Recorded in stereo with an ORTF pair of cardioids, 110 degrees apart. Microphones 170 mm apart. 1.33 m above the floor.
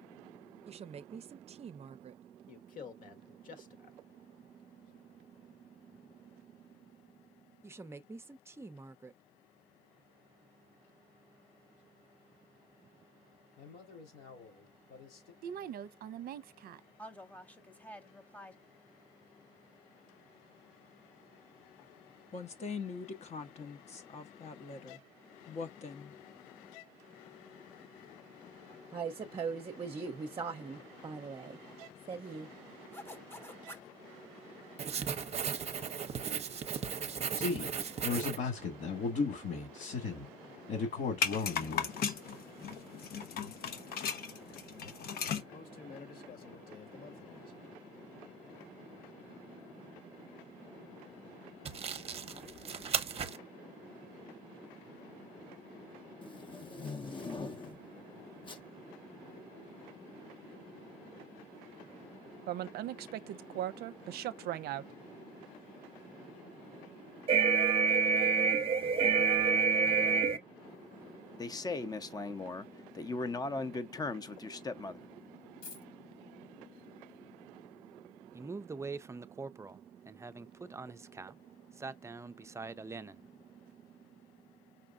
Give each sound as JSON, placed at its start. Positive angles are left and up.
{"t": 0.7, "sound": "a woman speaking", "azimuth_deg": -40, "distance_m": 0.6}
{"t": 2.5, "sound": "a man speaking", "azimuth_deg": 50, "distance_m": 1.5}
{"t": 7.6, "sound": "a woman speaking", "azimuth_deg": -15, "distance_m": 0.7}
{"t": 13.6, "sound": "a man speaking", "azimuth_deg": 70, "distance_m": 4.0}
{"t": 15.4, "sound": "a woman speaking", "azimuth_deg": -60, "distance_m": 0.6}
{"t": 17.0, "sound": "a woman speaking", "azimuth_deg": 10, "distance_m": 1.2}
{"t": 22.3, "sound": "a woman speaking", "azimuth_deg": 40, "distance_m": 1.0}
{"t": 28.9, "sound": "a woman speaking", "azimuth_deg": -30, "distance_m": 0.7}
{"t": 32.9, "sound": "a zipper", "azimuth_deg": 15, "distance_m": 1.0}
{"t": 34.8, "sound": "writing", "azimuth_deg": -40, "distance_m": 0.7}
{"t": 37.4, "sound": "a man speaking", "azimuth_deg": 55, "distance_m": 2.0}
{"t": 41.2, "sound": "a rattle", "azimuth_deg": 60, "distance_m": 1.0}
{"t": 45.5, "sound": "a man speaking", "azimuth_deg": 60, "distance_m": 1.9}
{"t": 51.6, "sound": "sawing", "azimuth_deg": -35, "distance_m": 0.8}
{"t": 56.2, "sound": "tape being pulled", "azimuth_deg": 30, "distance_m": 0.9}
{"t": 62.5, "sound": "a woman speaking", "azimuth_deg": -70, "distance_m": 0.6}
{"t": 67.3, "sound": "an alarm", "azimuth_deg": -35, "distance_m": 0.9}
{"t": 71.4, "sound": "a man speaking", "azimuth_deg": 20, "distance_m": 0.8}
{"t": 75.6, "sound": "a dropped coin", "azimuth_deg": 60, "distance_m": 2.0}
{"t": 78.3, "sound": "a man speaking", "azimuth_deg": -15, "distance_m": 0.5}